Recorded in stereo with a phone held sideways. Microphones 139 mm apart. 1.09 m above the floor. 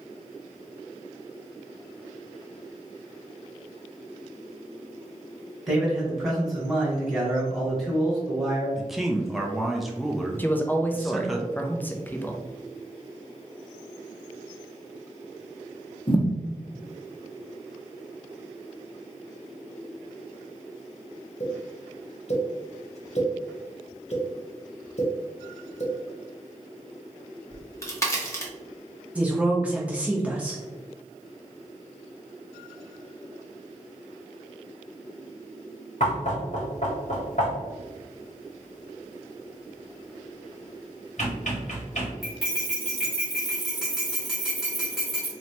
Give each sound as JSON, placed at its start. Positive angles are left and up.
{"t": 5.7, "sound": "a man speaking", "side_deg": -5, "distance_m": 1.4}
{"t": 8.8, "sound": "a man speaking", "side_deg": 0, "distance_m": 0.5}
{"t": 10.4, "sound": "a man speaking", "side_deg": 15, "distance_m": 0.5}
{"t": 16.1, "sound": "a thud", "side_deg": 40, "distance_m": 0.6}
{"t": 21.4, "sound": "a pop", "side_deg": 50, "distance_m": 0.9}
{"t": 27.5, "sound": "a crack", "side_deg": 20, "distance_m": 0.9}
{"t": 29.1, "sound": "a woman speaking", "side_deg": -10, "distance_m": 0.6}
{"t": 36.0, "sound": "knocking", "side_deg": 55, "distance_m": 1.1}
{"t": 42.2, "sound": "cutlery clinking", "side_deg": 0, "distance_m": 1.5}